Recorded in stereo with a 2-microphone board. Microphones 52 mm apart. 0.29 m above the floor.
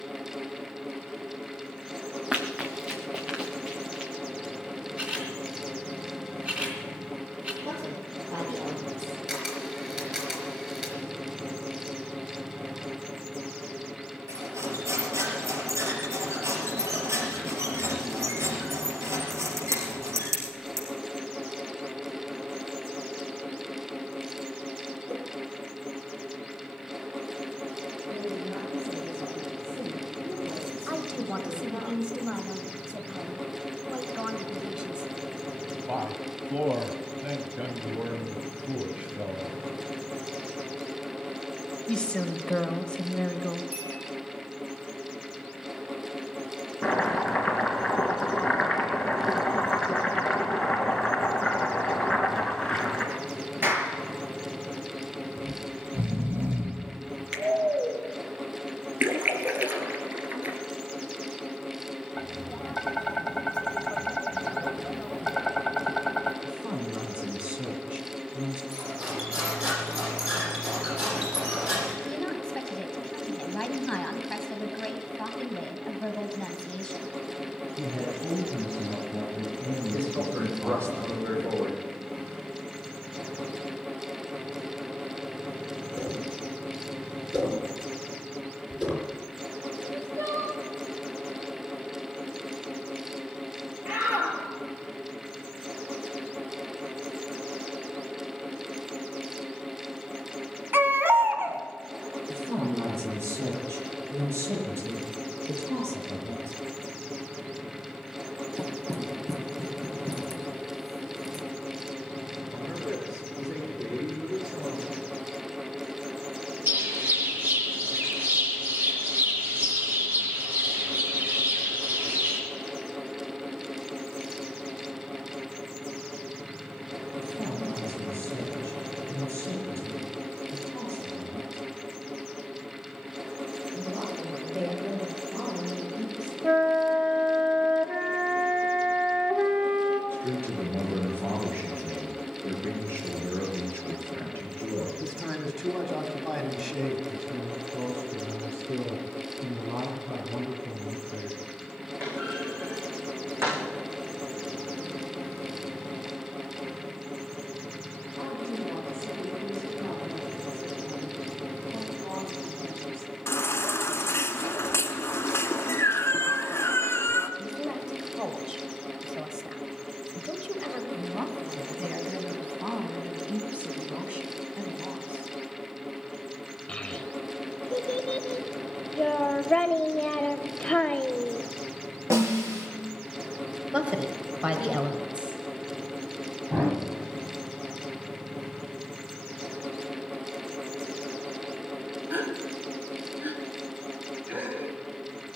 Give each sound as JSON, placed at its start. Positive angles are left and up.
{"t": 2.3, "sound": "running footsteps", "side_deg": -25, "distance_m": 1.8}
{"t": 5.0, "sound": "a camera shutter", "side_deg": -25, "distance_m": 3.5}
{"t": 7.7, "sound": "a woman speaking", "side_deg": -65, "distance_m": 7.5}
{"t": 9.3, "sound": "a camera shutter", "side_deg": -15, "distance_m": 4.5}
{"t": 14.3, "sound": "cutlery clinking", "side_deg": -80, "distance_m": 4.5}
{"t": 19.3, "sound": "a crack", "side_deg": -85, "distance_m": 6.0}
{"t": 25.1, "sound": "a whoosh", "side_deg": -40, "distance_m": 2.5}
{"t": 28.1, "sound": "a woman speaking", "side_deg": -55, "distance_m": 4.5}
{"t": 30.9, "sound": "a woman speaking", "side_deg": -20, "distance_m": 1.6}
{"t": 35.9, "sound": "a man speaking", "side_deg": -30, "distance_m": 1.3}
{"t": 41.9, "sound": "a woman speaking", "side_deg": 20, "distance_m": 1.0}
{"t": 43.7, "sound": "a bell", "side_deg": -45, "distance_m": 7.5}
{"t": 46.8, "sound": "chopping", "side_deg": 15, "distance_m": 2.5}
{"t": 53.6, "sound": "a clap", "side_deg": -50, "distance_m": 4.5}
{"t": 55.4, "sound": "snoring", "side_deg": -35, "distance_m": 1.9}
{"t": 57.3, "sound": "a finger snap", "side_deg": -10, "distance_m": 3.0}
{"t": 59.0, "sound": "a splash", "side_deg": -40, "distance_m": 1.8}
{"t": 62.2, "sound": "tapping", "side_deg": 20, "distance_m": 0.7}
{"t": 66.4, "sound": "a woman speaking", "side_deg": -25, "distance_m": 3.0}
{"t": 68.7, "sound": "cutlery clinking", "side_deg": -30, "distance_m": 8.0}
{"t": 72.0, "sound": "a woman speaking", "side_deg": 15, "distance_m": 1.6}
{"t": 77.8, "sound": "a man speaking", "side_deg": -15, "distance_m": 5.0}
{"t": 79.9, "sound": "a man speaking", "side_deg": -60, "distance_m": 10.0}
{"t": 86.0, "sound": "a whoosh", "side_deg": -25, "distance_m": 4.5}
{"t": 89.8, "sound": "crying", "side_deg": -75, "distance_m": 2.5}
{"t": 93.8, "sound": "a shout", "side_deg": -30, "distance_m": 7.0}
{"t": 100.7, "sound": "a baby crying", "side_deg": -50, "distance_m": 1.5}
{"t": 102.3, "sound": "a woman speaking", "side_deg": -70, "distance_m": 5.5}
{"t": 108.6, "sound": "knocking", "side_deg": 5, "distance_m": 3.0}
{"t": 112.5, "sound": "a man speaking", "side_deg": -5, "distance_m": 4.5}
{"t": 116.7, "sound": "a bird", "side_deg": -45, "distance_m": 4.5}
{"t": 127.2, "sound": "a woman speaking", "side_deg": -70, "distance_m": 6.5}
{"t": 133.7, "sound": "a woman speaking", "side_deg": -20, "distance_m": 8.5}
{"t": 136.4, "sound": "a flute", "side_deg": -20, "distance_m": 1.0}
{"t": 140.1, "sound": "a man speaking", "side_deg": -55, "distance_m": 5.0}
{"t": 145.0, "sound": "a man speaking", "side_deg": -10, "distance_m": 2.5}
{"t": 147.1, "sound": "a man speaking", "side_deg": -50, "distance_m": 3.0}
{"t": 152.0, "sound": "a clunk", "side_deg": -55, "distance_m": 8.5}
{"t": 158.2, "sound": "a woman speaking", "side_deg": -50, "distance_m": 10.0}
{"t": 163.3, "sound": "a baby crying", "side_deg": 65, "distance_m": 1.2}
{"t": 167.4, "sound": "a woman speaking", "side_deg": -15, "distance_m": 1.5}
{"t": 170.9, "sound": "a woman speaking", "side_deg": -25, "distance_m": 2.5}
{"t": 176.7, "sound": "a child speaking", "side_deg": 25, "distance_m": 0.7}
{"t": 182.1, "sound": "a snare drum", "side_deg": -75, "distance_m": 6.0}
{"t": 183.7, "sound": "a woman speaking", "side_deg": -25, "distance_m": 1.1}
{"t": 186.5, "sound": "a thud", "side_deg": -25, "distance_m": 9.0}
{"t": 192.1, "sound": "a gasp", "side_deg": -45, "distance_m": 2.0}